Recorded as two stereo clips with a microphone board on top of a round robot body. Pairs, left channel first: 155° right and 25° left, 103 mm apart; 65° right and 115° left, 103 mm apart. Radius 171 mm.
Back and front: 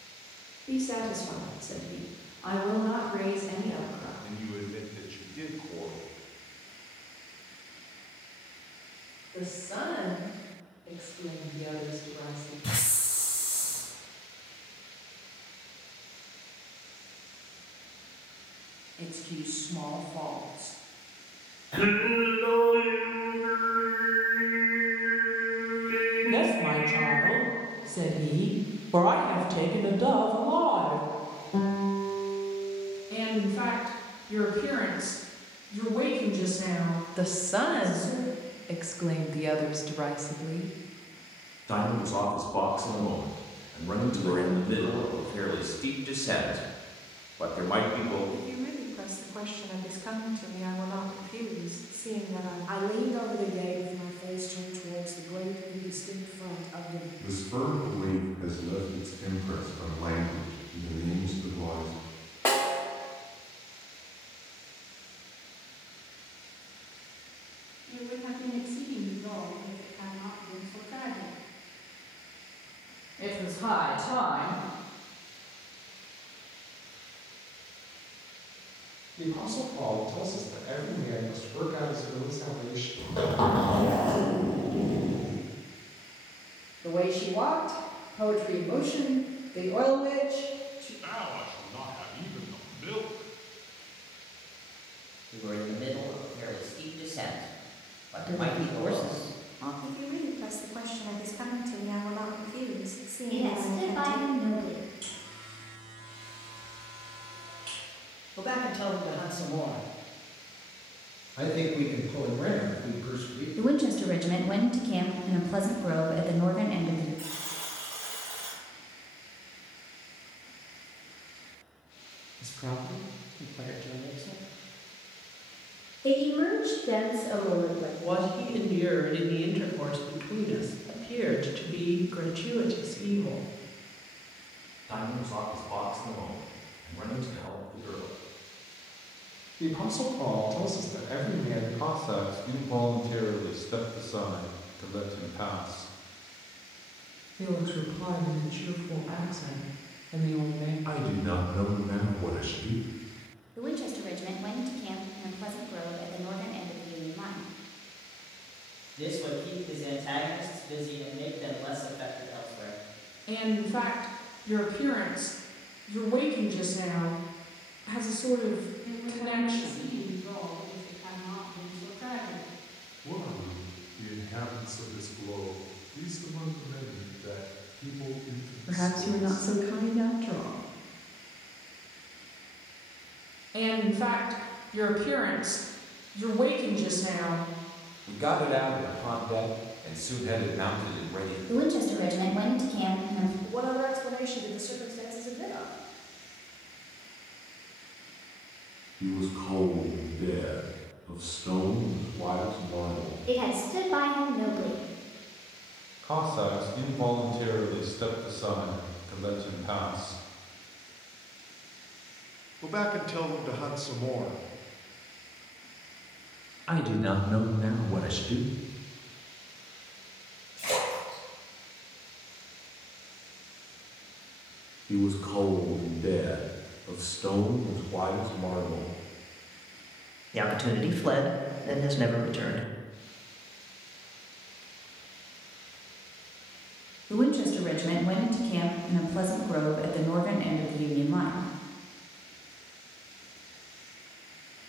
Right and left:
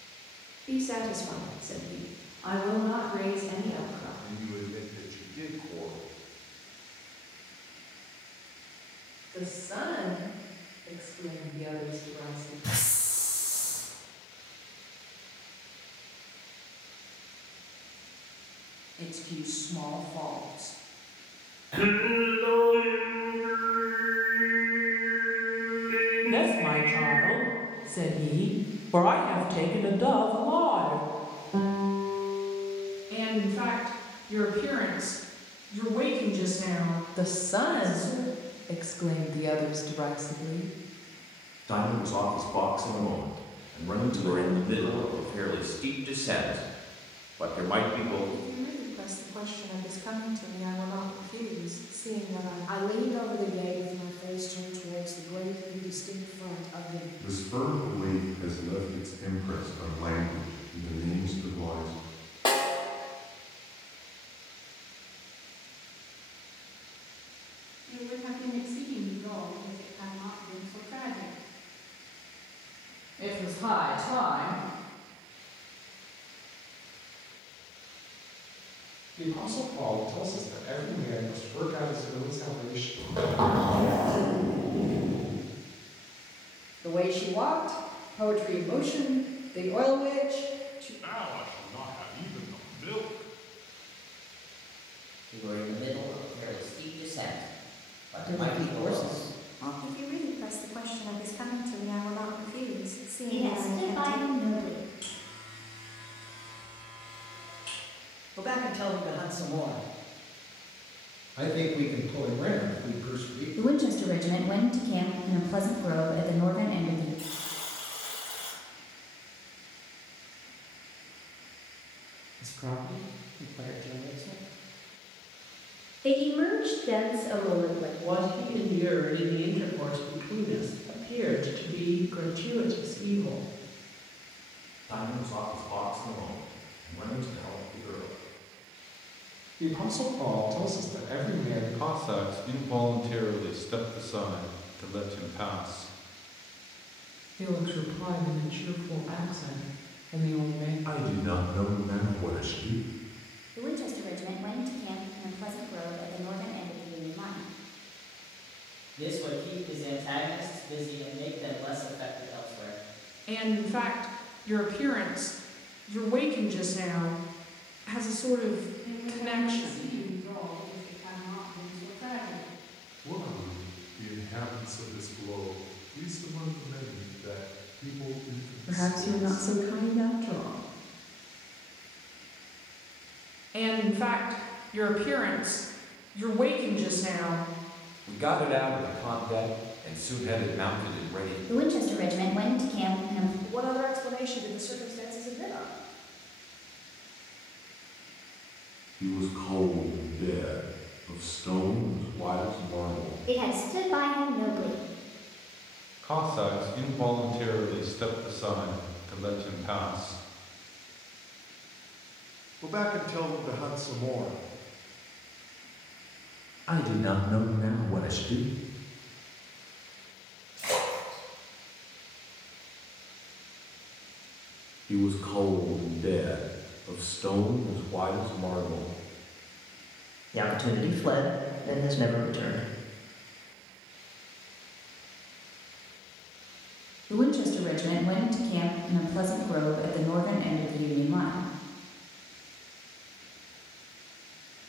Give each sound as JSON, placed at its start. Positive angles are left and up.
{"t": 0.7, "sound": "a woman speaking", "azimuth_deg": -135, "distance_m": 1.3}
{"t": 4.2, "sound": "a man speaking", "azimuth_deg": 95, "distance_m": 0.8}
{"t": 9.3, "sound": "a woman speaking", "azimuth_deg": -175, "distance_m": 1.5}
{"t": 12.6, "sound": "a hiss", "azimuth_deg": -125, "distance_m": 1.0}
{"t": 19.0, "sound": "a woman speaking", "azimuth_deg": -35, "distance_m": 0.9}
{"t": 21.7, "sound": "singing", "azimuth_deg": 170, "distance_m": 1.9}
{"t": 26.3, "sound": "a woman speaking", "azimuth_deg": -5, "distance_m": 0.9}
{"t": 31.5, "sound": "a guitar", "azimuth_deg": 175, "distance_m": 0.6}
{"t": 33.1, "sound": "a woman speaking", "azimuth_deg": 165, "distance_m": 1.5}
{"t": 37.2, "sound": "a woman speaking", "azimuth_deg": -60, "distance_m": 0.8}
{"t": 41.7, "sound": "a man speaking", "azimuth_deg": -105, "distance_m": 0.9}
{"t": 44.1, "sound": "a man speaking", "azimuth_deg": 165, "distance_m": 0.9}
{"t": 48.3, "sound": "a woman speaking", "azimuth_deg": 95, "distance_m": 0.8}
{"t": 52.7, "sound": "a woman speaking", "azimuth_deg": -35, "distance_m": 0.8}
{"t": 57.2, "sound": "a man speaking", "azimuth_deg": -25, "distance_m": 1.7}
{"t": 62.5, "sound": "a snare drum", "azimuth_deg": -90, "distance_m": 1.3}
{"t": 67.9, "sound": "a woman speaking", "azimuth_deg": 165, "distance_m": 1.5}
{"t": 73.2, "sound": "a woman speaking", "azimuth_deg": 145, "distance_m": 1.0}
{"t": 79.2, "sound": "a man speaking", "azimuth_deg": -10, "distance_m": 1.6}
{"t": 83.0, "sound": "a zipper", "azimuth_deg": 165, "distance_m": 0.8}
{"t": 86.8, "sound": "a woman speaking", "azimuth_deg": -150, "distance_m": 1.2}
{"t": 91.0, "sound": "a man speaking", "azimuth_deg": -35, "distance_m": 0.8}
{"t": 95.3, "sound": "a man speaking", "azimuth_deg": 100, "distance_m": 1.0}
{"t": 98.2, "sound": "a man speaking", "azimuth_deg": -50, "distance_m": 0.7}
{"t": 99.8, "sound": "a woman speaking", "azimuth_deg": -15, "distance_m": 0.8}
{"t": 103.3, "sound": "a woman speaking", "azimuth_deg": -55, "distance_m": 1.5}
{"t": 105.0, "sound": "a buzzer", "azimuth_deg": -20, "distance_m": 0.6}
{"t": 108.4, "sound": "a man speaking", "azimuth_deg": 175, "distance_m": 1.1}
{"t": 111.4, "sound": "a man speaking", "azimuth_deg": 150, "distance_m": 1.9}
{"t": 113.6, "sound": "a woman speaking", "azimuth_deg": -55, "distance_m": 0.8}
{"t": 117.2, "sound": "a buzzer", "azimuth_deg": -40, "distance_m": 0.7}
{"t": 122.4, "sound": "a man speaking", "azimuth_deg": 125, "distance_m": 0.7}
{"t": 126.0, "sound": "a woman speaking", "azimuth_deg": -170, "distance_m": 1.2}
{"t": 128.0, "sound": "a woman speaking", "azimuth_deg": 115, "distance_m": 1.1}
{"t": 134.9, "sound": "a man speaking", "azimuth_deg": -70, "distance_m": 1.6}
{"t": 139.6, "sound": "a man speaking", "azimuth_deg": 155, "distance_m": 0.8}
{"t": 141.7, "sound": "a man speaking", "azimuth_deg": -160, "distance_m": 0.8}
{"t": 147.4, "sound": "a woman speaking", "azimuth_deg": 50, "distance_m": 0.9}
{"t": 150.8, "sound": "a man speaking", "azimuth_deg": 75, "distance_m": 0.8}
{"t": 153.6, "sound": "a woman speaking", "azimuth_deg": 100, "distance_m": 0.8}
{"t": 159.0, "sound": "a man speaking", "azimuth_deg": 100, "distance_m": 1.3}
{"t": 163.3, "sound": "a woman speaking", "azimuth_deg": -150, "distance_m": 0.9}
{"t": 168.8, "sound": "a woman speaking", "azimuth_deg": -85, "distance_m": 1.4}
{"t": 173.0, "sound": "a man speaking", "azimuth_deg": -120, "distance_m": 1.0}
{"t": 178.7, "sound": "a woman speaking", "azimuth_deg": -90, "distance_m": 0.9}
{"t": 183.5, "sound": "a woman speaking", "azimuth_deg": 45, "distance_m": 0.9}
{"t": 188.1, "sound": "a man speaking", "azimuth_deg": 55, "distance_m": 0.9}
{"t": 191.5, "sound": "a woman speaking", "azimuth_deg": 10, "distance_m": 1.1}
{"t": 193.4, "sound": "a woman speaking", "azimuth_deg": 35, "distance_m": 0.8}
{"t": 199.0, "sound": "a man speaking", "azimuth_deg": -10, "distance_m": 1.7}
{"t": 203.3, "sound": "a woman speaking", "azimuth_deg": 70, "distance_m": 0.8}
{"t": 206.0, "sound": "a man speaking", "azimuth_deg": 35, "distance_m": 0.9}
{"t": 212.6, "sound": "a man speaking", "azimuth_deg": 115, "distance_m": 0.7}
{"t": 216.7, "sound": "a man speaking", "azimuth_deg": -55, "distance_m": 0.8}
{"t": 220.6, "sound": "a splash", "azimuth_deg": -175, "distance_m": 0.5}
{"t": 224.9, "sound": "a man speaking", "azimuth_deg": -125, "distance_m": 0.9}
{"t": 230.3, "sound": "a man speaking", "azimuth_deg": -65, "distance_m": 0.8}
{"t": 237.1, "sound": "a woman speaking", "azimuth_deg": -95, "distance_m": 1.0}